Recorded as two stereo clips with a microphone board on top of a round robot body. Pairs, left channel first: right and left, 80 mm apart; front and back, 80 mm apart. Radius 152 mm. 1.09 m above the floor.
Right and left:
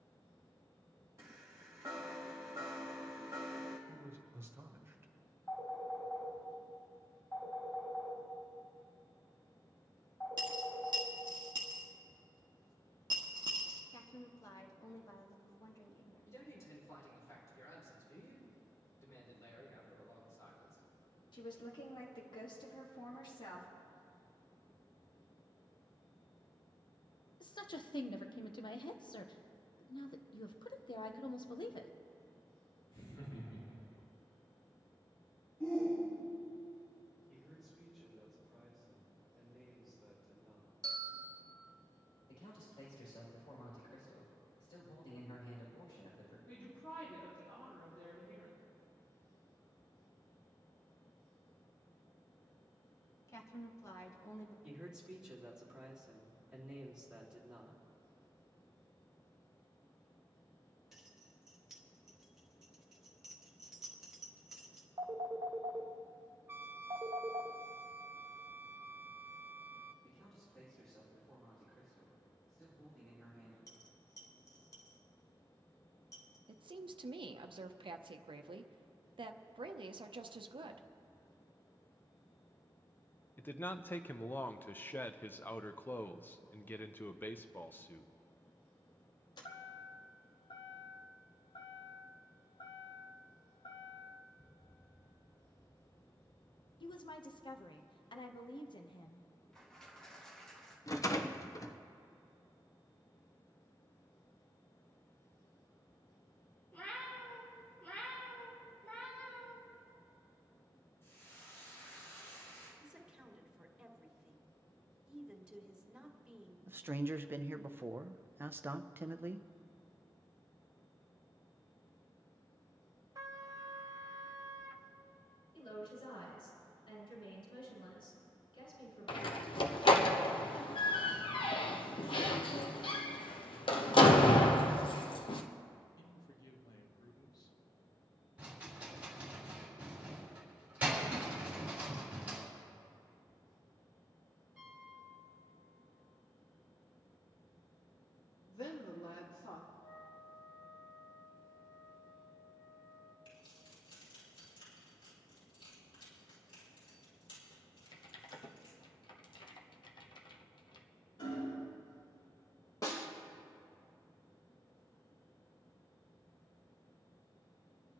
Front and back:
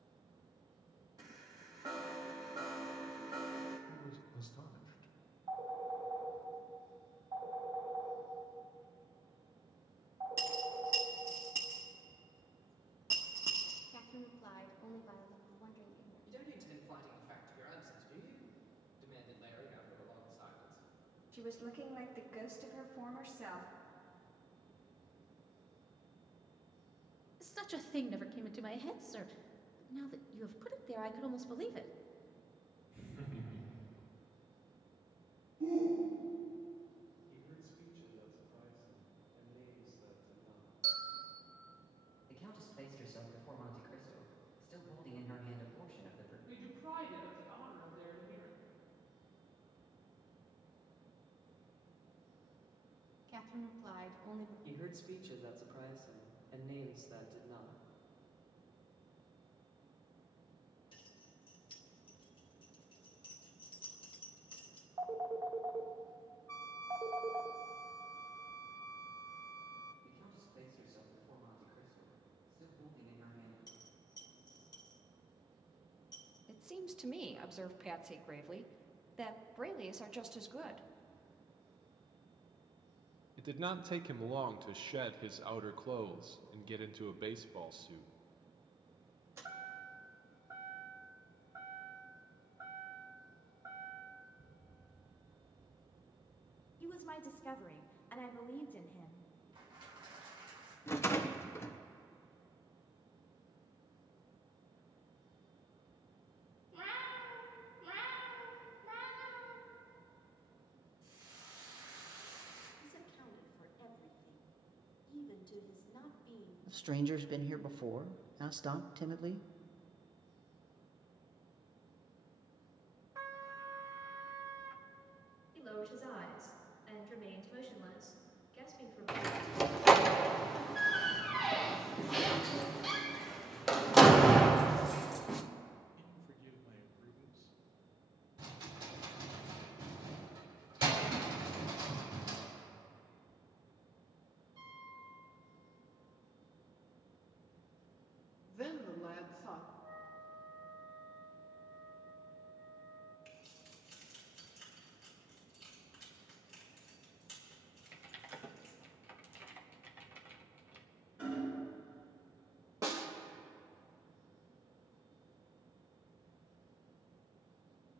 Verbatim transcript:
He was astonished. Catherine replied only by a look of wondering ignorance. You don't intend fighting the fact of your absence, do you? Demanded Larry after a long silence. She was looking like the ghost of her former self. Such a thing never came into my head, sir. Now that you have put it there, I could almost believe it. He heard speeches that surprised him, and names that did not. The Countess placed herself before Monte Cristo, still holding in her hand a portion of the fruit. They deprived it of the honor of their hearing. Catherine replied only with... He heard speeches that surprised him, and names that did not. The Countess placed herself before Monte Cristo, still holding in her hand a... It seems to me, observed Patsy gravely, that Brayley's are just as good. It did not take him long to shed his outer clothes and get into a baseball suit. He was my discovery, and I believed in him. Even to his not being... The stranger's been here before? Asked Doc timidly. He lowered his eyes and remained motionless, gasping for breath. Forgive my imprudence. Then the lad thought.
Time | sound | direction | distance
1.2 | a chime | 145° left | 0.5 m
3.9 | a man speaking | 30° left | 1.3 m
5.5 | a phone ringing | 160° right | 5 m
10.4 | a dropped coin | 120° left | 0.7 m
13.9 | a woman speaking | 40° right | 1.6 m
16.2 | a man speaking | 140° right | 3.5 m
21.3 | a woman speaking | 115° right | 1.8 m
27.4 | a woman speaking | 85° right | 1.2 m
32.9 | laughter | 110° right | 3 m
35.6 | a shout | 160° right | 1.8 m
37.3 | a man speaking | straight behind | 4 m
40.8 | a bell | 135° left | 1.4 m
42.3 | a man speaking | 75° right | 3.5 m
46.5 | a woman speaking | 155° right | 4.5 m
53.3 | a woman speaking | 140° right | 1.8 m
54.6 | a man speaking | 170° left | 3.5 m
60.9 | keys jangling | 5° left | 1.4 m
65.0 | a phone ringing | 135° left | 1.3 m
66.5 | a trumpet | 40° left | 0.8 m
70.0 | a man speaking | 175° right | 3.5 m
73.7 | a dropped coin | 40° right | 1.2 m
76.5 | a woman speaking | 100° left | 0.7 m
83.4 | a man speaking | 155° right | 0.6 m
89.4 | a chime | 120° right | 1.0 m
94.4 | an explosion | 175° left | 1.2 m
96.8 | a woman speaking | 70° right | 1.1 m
99.5 | crushing | 170° right | 2.5 m
100.9 | a rattle | 50° right | 1.1 m
106.7 | a cat meowing | 160° right | 3 m
111.0 | frying | 150° right | 6 m
112.8 | a woman speaking | 10° left | 1.9 m
116.7 | a man speaking | 155° left | 0.6 m
123.2 | a trumpet | 135° left | 1.1 m
125.5 | a woman speaking | 85° right | 6 m
129.1 | a door slam | 90° right | 1.0 m
136.0 | a man speaking | 130° right | 1.4 m
138.4 | a rattle | 165° left | 3.5 m
144.6 | a piano | 175° left | 5.5 m
148.5 | a woman speaking | 85° right | 3 m
149.8 | a flute | 120° right | 2.5 m
153.2 | keys jangling | 95° right | 5.5 m
157.9 | typing on a keyboard | 115° right | 1.0 m
161.2 | hammering | 110° right | 4 m
162.8 | a snare drum | 130° right | 2 m